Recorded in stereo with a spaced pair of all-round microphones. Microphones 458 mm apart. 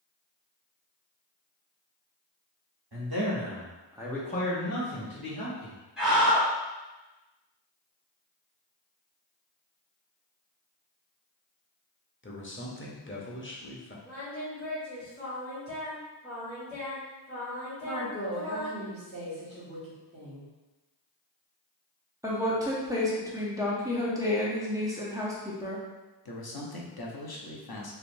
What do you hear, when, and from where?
2.9 s a man speaking: 55° right (ahead or behind), 1.3 m; by 5.8 s 60° left (ahead or behind), 1.7 m
6.0 s a scream: centre (ahead or behind), 1.9 m
12.2 s a man speaking: 25° left (ahead or behind), 0.7 m
14.1 s singing: 30° left (ahead or behind), 1.4 m
17.8 s a woman speaking: 5° left (ahead or behind), 1.5 m
22.2 s a woman speaking: 5° right (ahead or behind), 0.8 m
26.2 s a man speaking: 55° left (ahead or behind), 0.6 m